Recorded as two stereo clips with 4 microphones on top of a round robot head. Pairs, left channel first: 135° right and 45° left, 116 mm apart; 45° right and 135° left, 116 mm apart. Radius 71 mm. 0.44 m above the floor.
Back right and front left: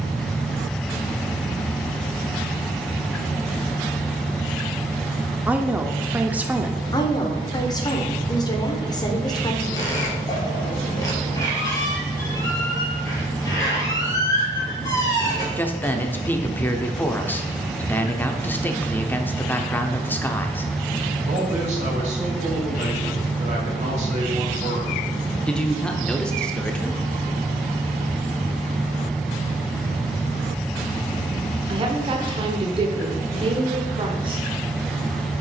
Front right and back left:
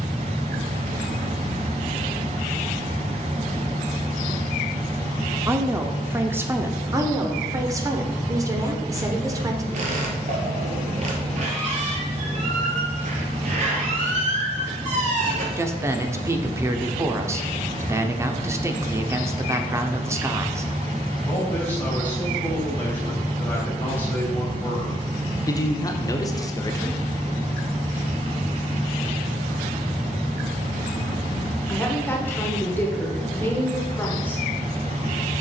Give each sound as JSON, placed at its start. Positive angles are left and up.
{"t": 5.5, "sound": "a woman speaking", "azimuth_deg": 100, "distance_m": 0.7}
{"t": 6.9, "sound": "a woman speaking", "azimuth_deg": -175, "distance_m": 1.3}
{"t": 9.7, "sound": "a squeak", "azimuth_deg": 160, "distance_m": 2.0}
{"t": 15.6, "sound": "a man speaking", "azimuth_deg": 170, "distance_m": 0.8}
{"t": 21.2, "sound": "a man speaking", "azimuth_deg": 30, "distance_m": 2.5}
{"t": 25.5, "sound": "a man speaking", "azimuth_deg": -60, "distance_m": 0.8}
{"t": 31.7, "sound": "a woman speaking", "azimuth_deg": 20, "distance_m": 1.2}